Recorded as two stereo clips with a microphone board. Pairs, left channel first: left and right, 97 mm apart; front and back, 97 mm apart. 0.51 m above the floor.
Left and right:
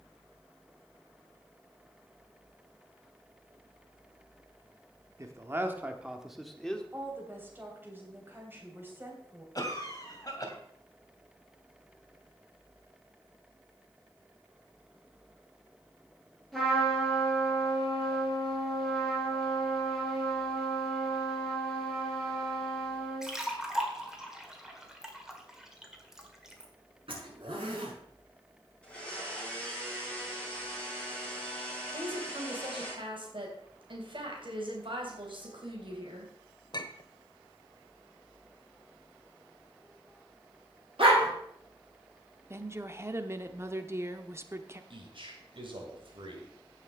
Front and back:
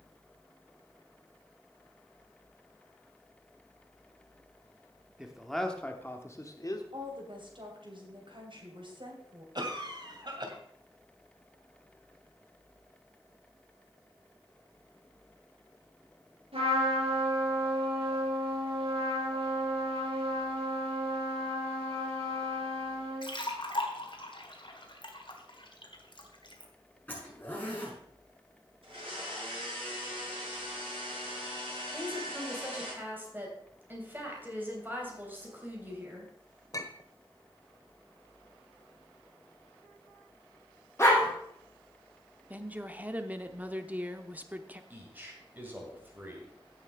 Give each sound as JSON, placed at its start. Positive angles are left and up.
{"t": 5.2, "sound": "a man speaking", "azimuth_deg": -105, "distance_m": 1.2}
{"t": 6.9, "sound": "a woman speaking", "azimuth_deg": -155, "distance_m": 3.0}
{"t": 9.6, "sound": "a cough", "azimuth_deg": 140, "distance_m": 2.5}
{"t": 16.5, "sound": "a trumpet", "azimuth_deg": 175, "distance_m": 4.5}
{"t": 23.2, "sound": "a splash", "azimuth_deg": -5, "distance_m": 1.7}
{"t": 27.1, "sound": "a zipper", "azimuth_deg": -70, "distance_m": 6.5}
{"t": 28.8, "sound": "a blender", "azimuth_deg": 170, "distance_m": 8.0}
{"t": 31.9, "sound": "a woman speaking", "azimuth_deg": -110, "distance_m": 3.0}
{"t": 36.7, "sound": "a clink", "azimuth_deg": 50, "distance_m": 1.0}
{"t": 41.0, "sound": "a dog barking", "azimuth_deg": -65, "distance_m": 4.5}
{"t": 42.5, "sound": "a woman speaking", "azimuth_deg": -120, "distance_m": 0.7}
{"t": 44.9, "sound": "a man speaking", "azimuth_deg": -110, "distance_m": 2.0}